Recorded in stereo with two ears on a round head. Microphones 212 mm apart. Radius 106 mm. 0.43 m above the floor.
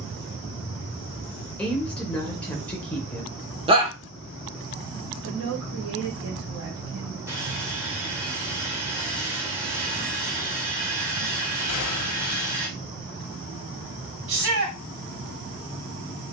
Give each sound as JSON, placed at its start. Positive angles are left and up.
{"t": 1.6, "sound": "a woman speaking", "side_deg": 5, "distance_m": 1.6}
{"t": 3.7, "sound": "a shout", "side_deg": -25, "distance_m": 0.9}
{"t": 5.2, "sound": "a woman speaking", "side_deg": -60, "distance_m": 2.5}
{"t": 7.3, "sound": "sawing", "side_deg": -10, "distance_m": 1.8}
{"t": 11.7, "sound": "an explosion", "side_deg": 70, "distance_m": 0.5}
{"t": 14.3, "sound": "a shout", "side_deg": -60, "distance_m": 3.5}